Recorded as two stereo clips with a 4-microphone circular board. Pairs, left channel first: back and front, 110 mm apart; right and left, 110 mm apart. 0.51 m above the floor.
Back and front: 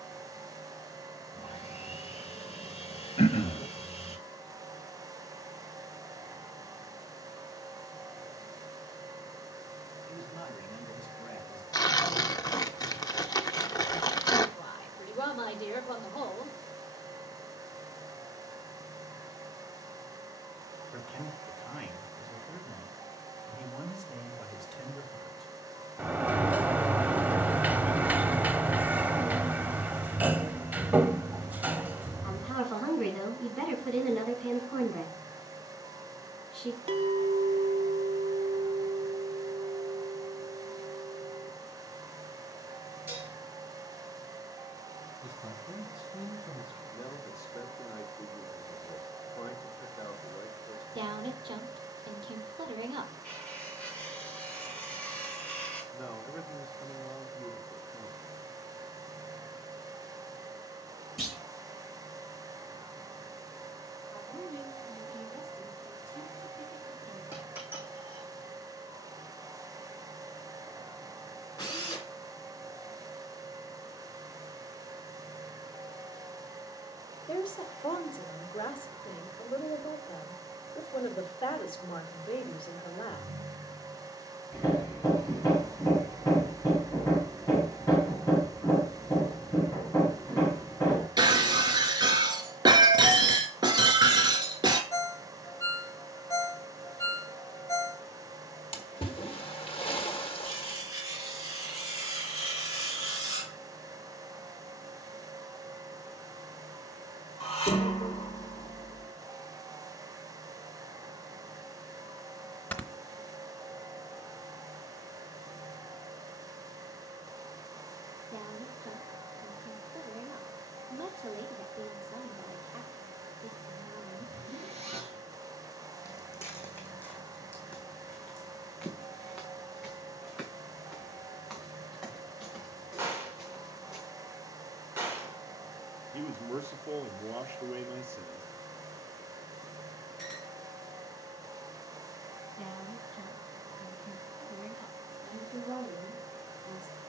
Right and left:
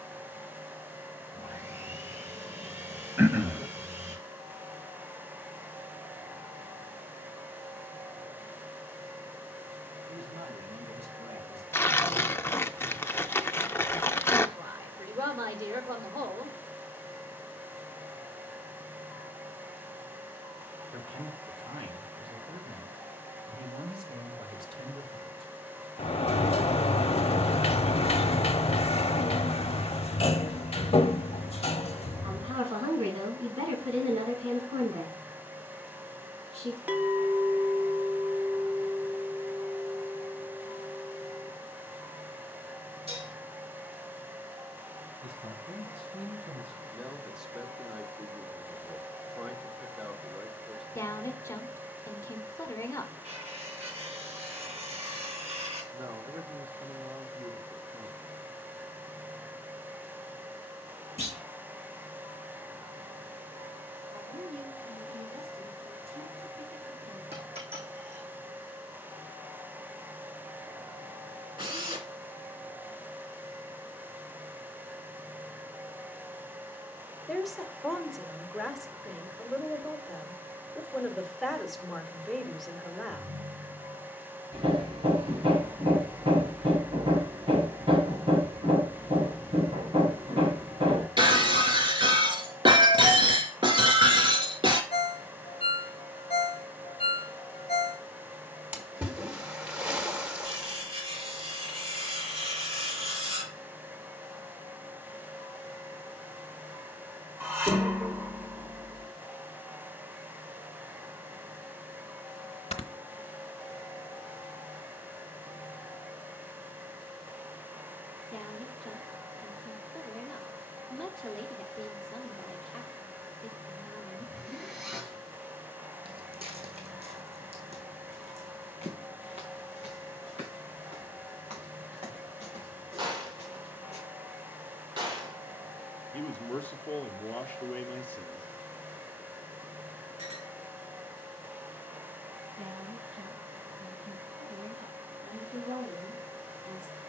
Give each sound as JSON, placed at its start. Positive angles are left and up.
{"t": 1.3, "sound": "sawing", "azimuth_deg": 155, "distance_m": 1.6}
{"t": 3.2, "sound": "throat clearing", "azimuth_deg": 160, "distance_m": 0.8}
{"t": 10.1, "sound": "a man speaking", "azimuth_deg": 100, "distance_m": 4.0}
{"t": 11.7, "sound": "tearing paper", "azimuth_deg": -145, "distance_m": 0.6}
{"t": 14.6, "sound": "a woman speaking", "azimuth_deg": 145, "distance_m": 1.7}
{"t": 20.9, "sound": "a man speaking", "azimuth_deg": 95, "distance_m": 2.0}
{"t": 26.0, "sound": "a sliding door", "azimuth_deg": -75, "distance_m": 0.5}
{"t": 32.2, "sound": "a woman speaking", "azimuth_deg": 90, "distance_m": 5.0}
{"t": 36.9, "sound": "a clink", "azimuth_deg": 20, "distance_m": 0.5}
{"t": 43.1, "sound": "dishes clattering", "azimuth_deg": 70, "distance_m": 6.0}
{"t": 45.2, "sound": "a man speaking", "azimuth_deg": 80, "distance_m": 4.5}
{"t": 46.9, "sound": "a man speaking", "azimuth_deg": 165, "distance_m": 1.1}
{"t": 51.0, "sound": "a woman speaking", "azimuth_deg": -30, "distance_m": 1.1}
{"t": 53.2, "sound": "cutlery clinking", "azimuth_deg": 100, "distance_m": 3.0}
{"t": 55.9, "sound": "a man speaking", "azimuth_deg": 105, "distance_m": 0.9}
{"t": 61.2, "sound": "a clunk", "azimuth_deg": 90, "distance_m": 5.5}
{"t": 64.1, "sound": "a woman speaking", "azimuth_deg": 110, "distance_m": 4.5}
{"t": 67.3, "sound": "a dropped coin", "azimuth_deg": 75, "distance_m": 6.0}
{"t": 71.6, "sound": "a drill", "azimuth_deg": 130, "distance_m": 3.0}
{"t": 77.3, "sound": "a woman speaking", "azimuth_deg": 180, "distance_m": 1.5}
{"t": 83.1, "sound": "a ringtone", "azimuth_deg": 35, "distance_m": 3.5}
{"t": 84.5, "sound": "hammering", "azimuth_deg": 120, "distance_m": 4.5}
{"t": 91.2, "sound": "breaking glass", "azimuth_deg": 50, "distance_m": 1.5}
{"t": 94.9, "sound": "a ringtone", "azimuth_deg": -115, "distance_m": 0.7}
{"t": 98.7, "sound": "a splash", "azimuth_deg": 165, "distance_m": 1.5}
{"t": 100.4, "sound": "cutlery clinking", "azimuth_deg": 60, "distance_m": 4.5}
{"t": 107.4, "sound": "dishes clattering", "azimuth_deg": 160, "distance_m": 1.3}
{"t": 112.7, "sound": "snoring", "azimuth_deg": -105, "distance_m": 0.9}
{"t": 118.3, "sound": "a woman speaking", "azimuth_deg": -5, "distance_m": 1.1}
{"t": 124.2, "sound": "a zipper", "azimuth_deg": 5, "distance_m": 2.5}
{"t": 126.0, "sound": "footsteps", "azimuth_deg": 120, "distance_m": 1.4}
{"t": 133.0, "sound": "a gunshot", "azimuth_deg": 65, "distance_m": 2.0}
{"t": 136.1, "sound": "a man speaking", "azimuth_deg": -35, "distance_m": 0.8}
{"t": 140.2, "sound": "a clink", "azimuth_deg": 95, "distance_m": 3.0}
{"t": 142.6, "sound": "a woman speaking", "azimuth_deg": 90, "distance_m": 4.0}
{"t": 145.2, "sound": "a woman speaking", "azimuth_deg": 50, "distance_m": 4.0}